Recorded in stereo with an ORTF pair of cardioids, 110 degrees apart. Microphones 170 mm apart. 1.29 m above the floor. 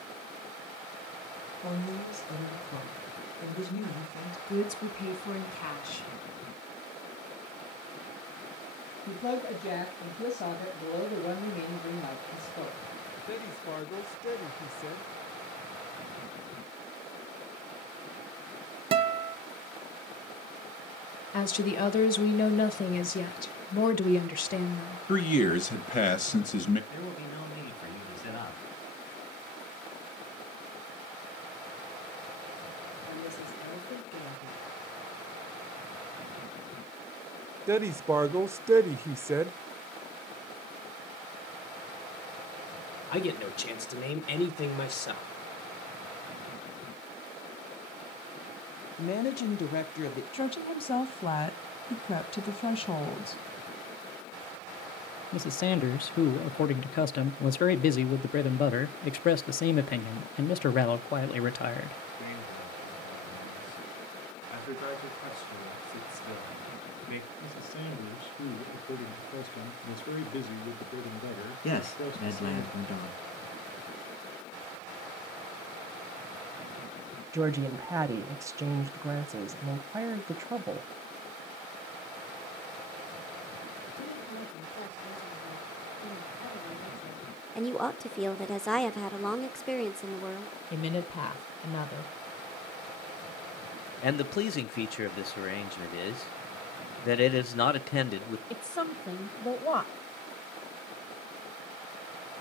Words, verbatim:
Only was in the cloak, and was new that goods we paid for in cash. He plugged a jack into a socket below the one remaining green light and spoke. Steady, Spargle, steady, he said. As to the others, we know nothing as yet, nor do we understand them. Three years had passed since his marriage. There will be no need for you to sit up. And Missus Alfred Gallagher. Steady, Spargle, steady, he said. I get no chance to name anything myself. Managing director of the... Stretching himself flat, he crept to the threshold. Missus Sanders, who, according to custom, was very busy with the bread and butter, expressed the same opinion, and Mister Rattle quietly retired. After Doctor Custer, sit still. Missus Sanders, who, according to custom, was very busy with the bread and butter... Yes, Ned Land and Don. Georgie and Patty exchanged glances and inquired the trouble. And you ought to feel that as I have had a long experience in the world. A minute passed, another. And the pleasing feature of this arrangement is that it is not attended with... It's something, but what?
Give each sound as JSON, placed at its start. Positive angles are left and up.
{"t": 1.6, "sound": "a woman speaking", "azimuth_deg": 70, "distance_m": 3.5}
{"t": 4.5, "sound": "a woman speaking", "azimuth_deg": 60, "distance_m": 1.9}
{"t": 9.1, "sound": "a woman speaking", "azimuth_deg": 65, "distance_m": 2.0}
{"t": 13.3, "sound": "a man speaking", "azimuth_deg": 60, "distance_m": 0.9}
{"t": 18.9, "sound": "a guitar", "azimuth_deg": -30, "distance_m": 0.6}
{"t": 21.3, "sound": "a woman speaking", "azimuth_deg": 55, "distance_m": 1.2}
{"t": 25.1, "sound": "a man speaking", "azimuth_deg": 45, "distance_m": 1.1}
{"t": 26.9, "sound": "a man speaking", "azimuth_deg": 65, "distance_m": 2.5}
{"t": 33.1, "sound": "a woman speaking", "azimuth_deg": 70, "distance_m": 3.0}
{"t": 37.7, "sound": "a man speaking", "azimuth_deg": -15, "distance_m": 0.5}
{"t": 43.1, "sound": "a man speaking", "azimuth_deg": 65, "distance_m": 1.4}
{"t": 49.0, "sound": "a woman speaking", "azimuth_deg": 65, "distance_m": 0.8}
{"t": 50.3, "sound": "a woman speaking", "azimuth_deg": 30, "distance_m": 1.0}
{"t": 55.3, "sound": "a man speaking", "azimuth_deg": 55, "distance_m": 0.6}
{"t": 62.2, "sound": "a man speaking", "azimuth_deg": 65, "distance_m": 2.5}
{"t": 67.4, "sound": "a man speaking", "azimuth_deg": 60, "distance_m": 2.5}
{"t": 71.6, "sound": "a man speaking", "azimuth_deg": 55, "distance_m": 1.9}
{"t": 77.3, "sound": "a woman speaking", "azimuth_deg": -15, "distance_m": 0.7}
{"t": 84.0, "sound": "a woman speaking", "azimuth_deg": 70, "distance_m": 4.5}
{"t": 87.5, "sound": "a woman speaking", "azimuth_deg": 5, "distance_m": 0.5}
{"t": 90.7, "sound": "a woman speaking", "azimuth_deg": 35, "distance_m": 0.8}
{"t": 94.0, "sound": "a man speaking", "azimuth_deg": 60, "distance_m": 0.6}
{"t": 98.5, "sound": "a woman speaking", "azimuth_deg": 25, "distance_m": 0.8}